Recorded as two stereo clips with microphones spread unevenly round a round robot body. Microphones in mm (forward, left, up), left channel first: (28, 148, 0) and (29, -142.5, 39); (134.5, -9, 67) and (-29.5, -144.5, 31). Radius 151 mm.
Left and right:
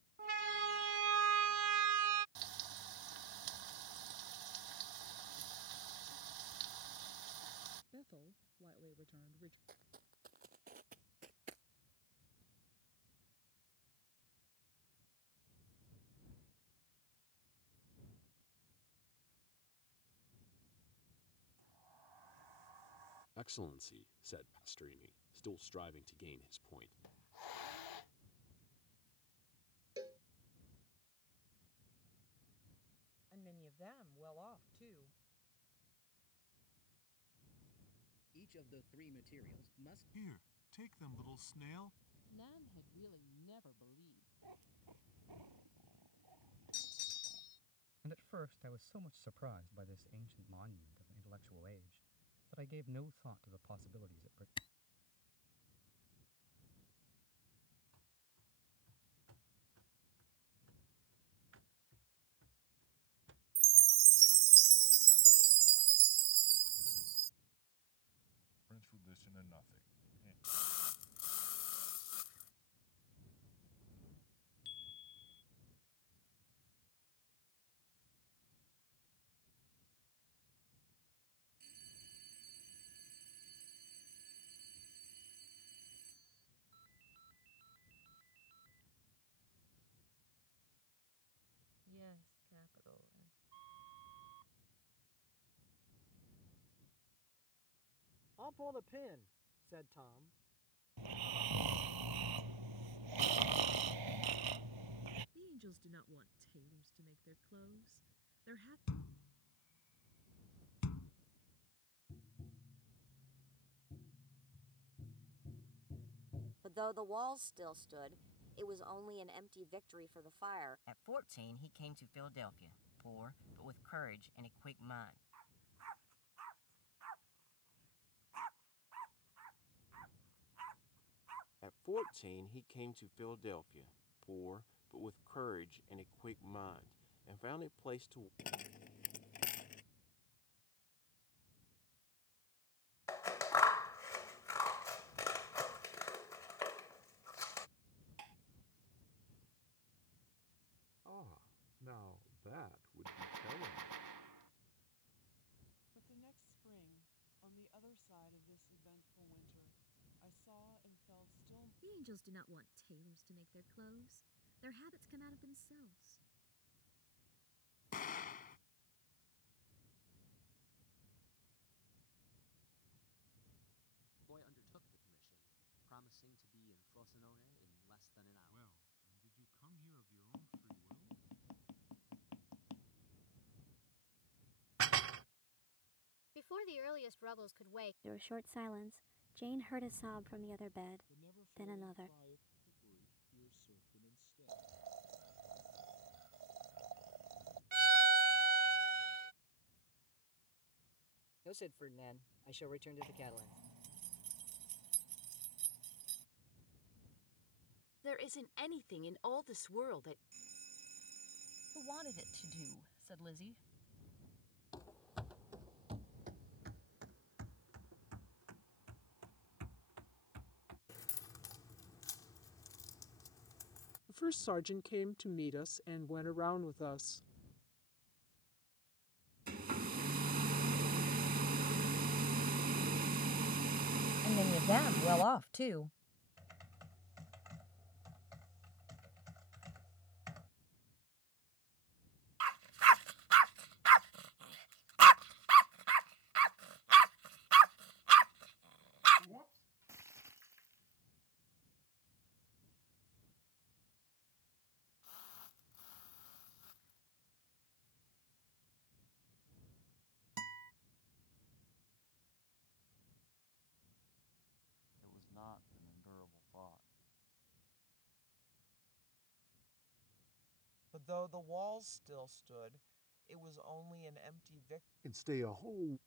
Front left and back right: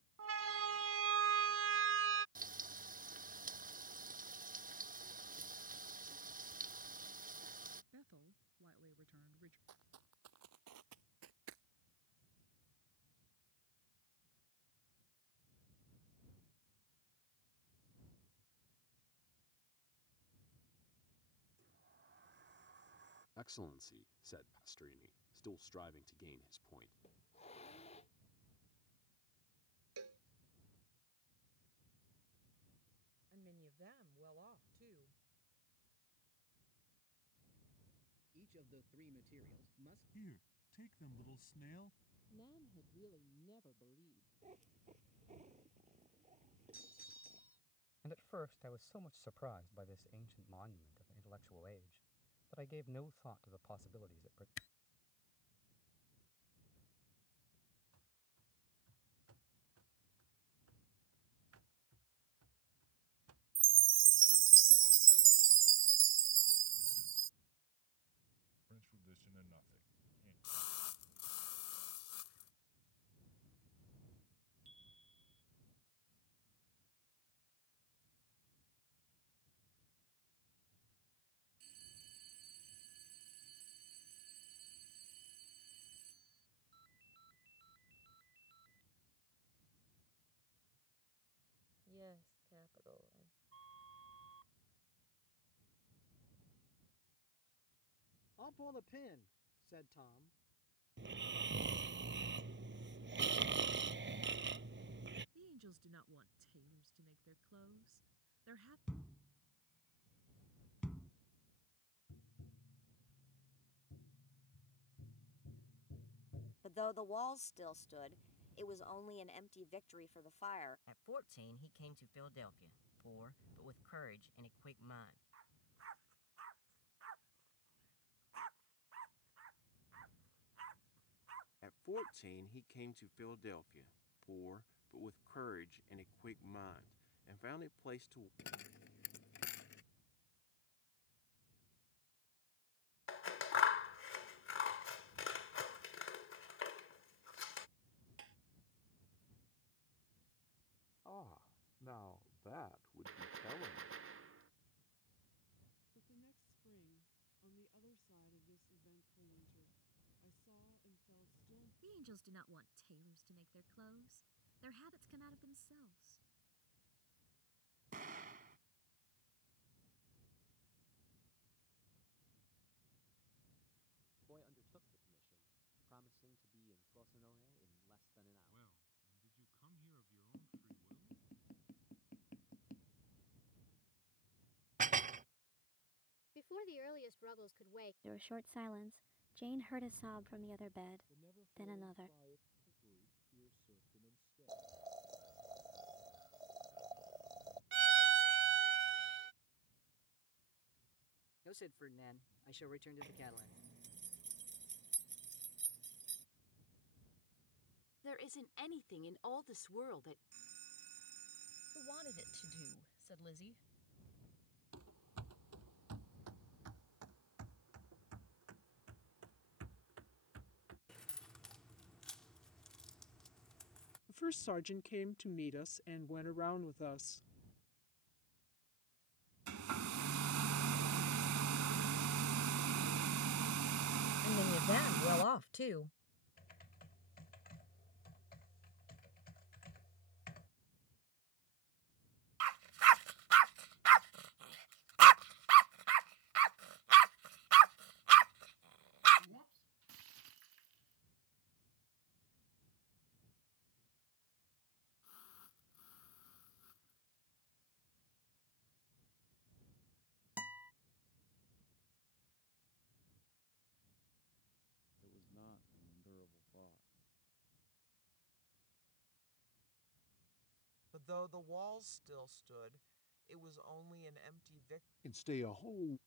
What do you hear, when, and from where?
0.2 s a siren: 150° right; by 2.2 s 120° right
2.4 s frying: 90° right
7.9 s a woman speaking: 165° right
9.7 s footsteps: 150° right; by 11.6 s 140° right
21.6 s a sliding door: 105° right
23.4 s a man speaking: 110° left
27.0 s a hiss: 110° left
30.0 s a cowbell: 165° right
33.3 s a woman speaking: straight behind
38.3 s a man speaking: 155° left
40.1 s a man speaking: 100° left
42.3 s a woman speaking: 115° left
44.4 s a cat meowing: 85° right
46.7 s a bell: 135° left
48.0 s a man speaking: 40° right
54.6 s a camera shutter: 15° left
57.9 s running footsteps: 135° right; by 63.5 s 145° right
63.5 s a chime: 110° right
68.7 s a man speaking: 165° left
70.4 s a splash: 40° left
74.7 s a chime: 150° left
81.6 s a bell: 150° right
86.7 s a ringtone: 105° right
91.9 s a woman speaking: 70° right
93.5 s a flute: 125° right
98.4 s a man speaking: straight ahead
101.0 s snoring: 105° right
105.3 s a woman speaking: 145° right
108.9 s a thud: 130° left
112.1 s tapping: 15° left
116.6 s a woman speaking: 15° right
120.9 s a man speaking: 65° left
125.3 s a dog barking: 130° right
131.6 s a man speaking: 40° left
138.4 s a dropped coin: 25° left
143.1 s scissors: 10° left
148.2 s tapping: 120° right
151.1 s a man speaking: 40° right
153.1 s a gunshot: 120° right
155.9 s a woman speaking: 90° left
161.8 s a woman speaking: 150° right
167.9 s an explosion: 155° left
174.3 s a man speaking: 135° left
178.5 s a man speaking: 130° right
180.3 s tapping: 105° left
184.8 s dishes clattering: 125° right
186.3 s a woman speaking: 90° left
188.0 s a woman speaking: 175° left
191.1 s a man speaking: 135° left
194.5 s boiling: 70° right
197.7 s a violin: 155° right
201.4 s a man speaking: 35° left
203.0 s a zipper: 110° right
208.0 s a woman speaking: 60° left
210.3 s a bell: 160° right
211.8 s a woman speaking: straight ahead
214.7 s running footsteps: 170° left; by 220.8 s 125° right
220.9 s keys jangling: 140° left
224.1 s a woman speaking: 60° left
229.5 s a hair dryer: 145° right
234.2 s a woman speaking: 10° left
236.4 s typing on a keyboard: 10° right
242.4 s a dog barking: 135° right
249.2 s breaking glass: 170° right
255.0 s a splash: 85° left
260.4 s a guitar: 60° right
265.0 s a man speaking: 100° left
270.9 s a woman speaking: 160° right
275.0 s a man speaking: 5° right